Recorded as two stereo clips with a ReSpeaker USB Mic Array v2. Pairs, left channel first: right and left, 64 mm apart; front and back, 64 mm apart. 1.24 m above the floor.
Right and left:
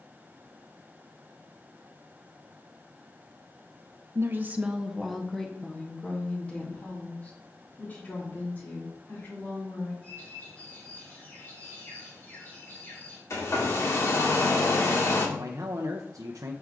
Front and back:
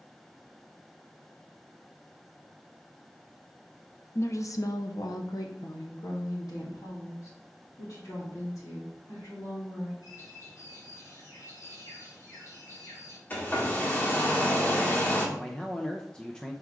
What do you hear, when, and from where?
4.2 s a woman speaking: 45° left, 0.7 m; by 9.9 s 30° right, 4 m
10.0 s a bird: 35° right, 3 m
13.3 s a hair dryer: 55° right, 1.4 m
15.4 s a man speaking: 75° left, 0.6 m